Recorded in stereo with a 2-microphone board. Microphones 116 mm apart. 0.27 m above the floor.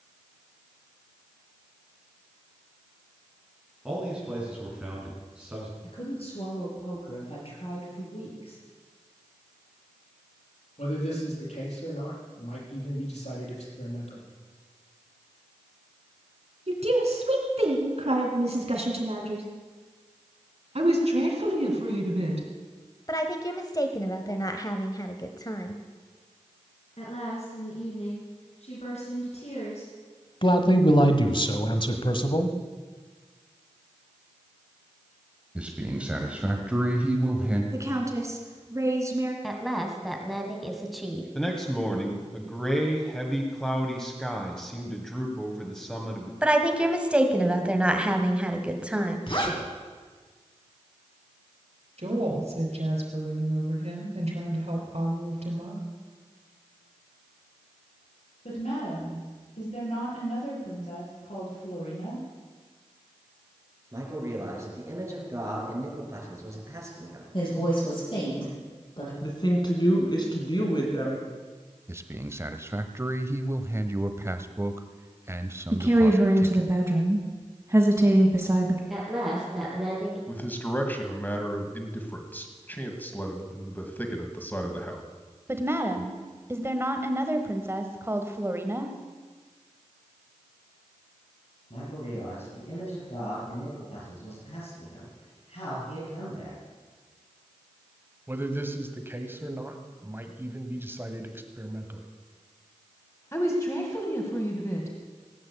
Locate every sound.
3.9 s a man speaking: 10° right (ahead or behind), 3.5 m
5.8 s a woman speaking: 55° left (ahead or behind), 5.5 m
10.8 s a man speaking: 75° left (ahead or behind), 6 m
16.7 s a woman speaking: 65° right (ahead or behind), 3 m
20.8 s a woman speaking: 65° right (ahead or behind), 3 m
23.1 s a woman speaking: 30° left (ahead or behind), 1.0 m
27.0 s a woman speaking: 65° left (ahead or behind), 3.5 m
30.4 s a man speaking: 45° left (ahead or behind), 1.2 m
35.5 s a man speaking: 10° right (ahead or behind), 1.5 m
37.7 s a woman speaking: 25° right (ahead or behind), 2.5 m
39.4 s a woman speaking: centre (ahead or behind), 1.6 m
41.4 s a man speaking: 5° left (ahead or behind), 1.4 m
46.4 s a woman speaking: 10° right (ahead or behind), 1.7 m
49.3 s a zipper: 45° left (ahead or behind), 2 m
52.0 s a woman speaking: 65° right (ahead or behind), 4 m
58.5 s a woman speaking: 80° left, 7.5 m
63.9 s a man speaking: 25° right (ahead or behind), 4.5 m
67.3 s a woman speaking: 50° left (ahead or behind), 8 m
69.2 s a woman speaking: 40° left (ahead or behind), 2.5 m
71.9 s a man speaking: 25° right (ahead or behind), 1.0 m
75.7 s a woman speaking: 30° right (ahead or behind), 1.7 m
78.9 s a woman speaking: centre (ahead or behind), 5 m
80.3 s a man speaking: 15° left (ahead or behind), 1.9 m
85.5 s a woman speaking: 20° right (ahead or behind), 1.3 m
91.7 s a man speaking: 65° left (ahead or behind), 6.5 m
98.3 s a man speaking: 20° right (ahead or behind), 1.5 m
103.3 s a woman speaking: 25° left (ahead or behind), 2.0 m